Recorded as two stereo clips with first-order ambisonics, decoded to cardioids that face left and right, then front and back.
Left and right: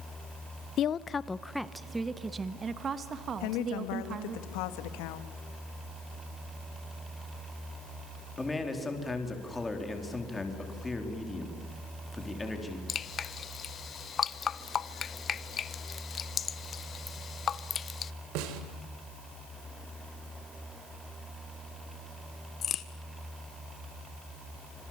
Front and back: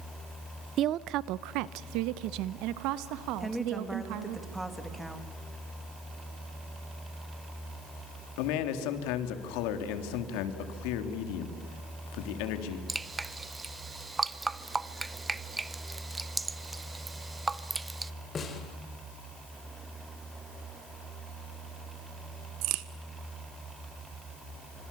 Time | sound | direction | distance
0.8 | a woman speaking | 135° left | 0.6 m
3.4 | a woman speaking | 95° left | 2 m
8.4 | a man speaking | 10° left | 3.5 m
12.9 | dripping | 115° left | 0.6 m
18.4 | a snare drum | 70° right | 3.5 m
22.6 | a crack | 150° left | 1.4 m